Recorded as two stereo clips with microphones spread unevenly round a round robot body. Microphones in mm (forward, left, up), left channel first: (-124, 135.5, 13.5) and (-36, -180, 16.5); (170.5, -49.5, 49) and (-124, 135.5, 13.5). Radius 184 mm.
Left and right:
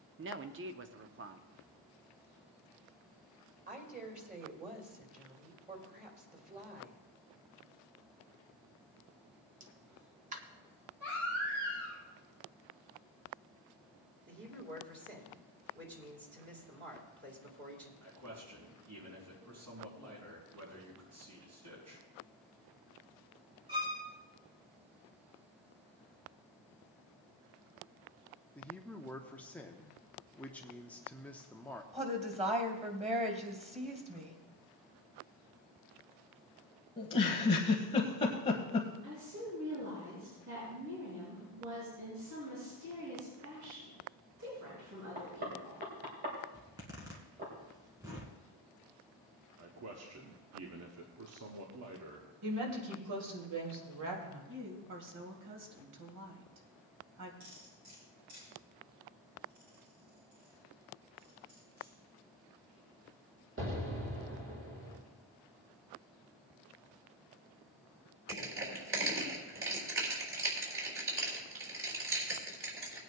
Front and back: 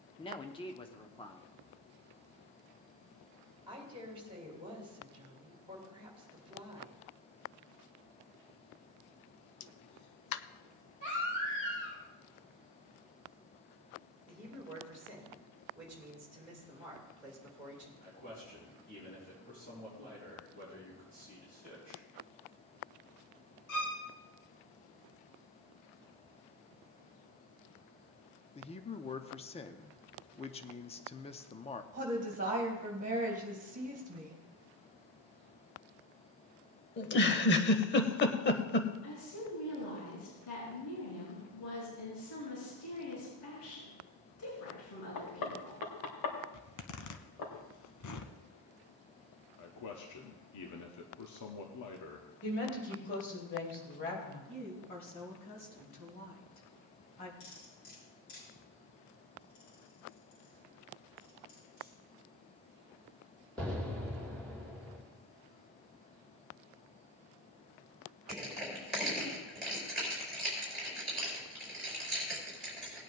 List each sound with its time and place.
0.2 s a woman speaking: 110° right, 0.8 m
3.7 s a woman speaking: 140° right, 2.5 m
9.6 s a pop: 10° right, 0.6 m
11.0 s a baby crying: 25° right, 5.5 m
14.3 s a man speaking: 130° right, 2.5 m
18.0 s a man speaking: 100° right, 4 m
23.7 s a violin: straight ahead, 2.5 m
28.6 s a man speaking: 30° left, 0.7 m
31.9 s a woman speaking: 145° right, 2.5 m
37.0 s a giggle: 30° left, 1.0 m
39.0 s a woman speaking: 25° right, 6 m
45.1 s knocking: 10° right, 2.5 m
46.5 s a zipper: 5° left, 1.2 m
49.6 s a man speaking: 50° right, 1.0 m
52.4 s a woman speaking: 90° right, 3 m
54.5 s a woman speaking: 100° right, 3 m
57.4 s cutlery clinking: 25° right, 6 m
63.6 s an explosion: 125° right, 2.5 m
68.3 s crushing: 125° right, 4 m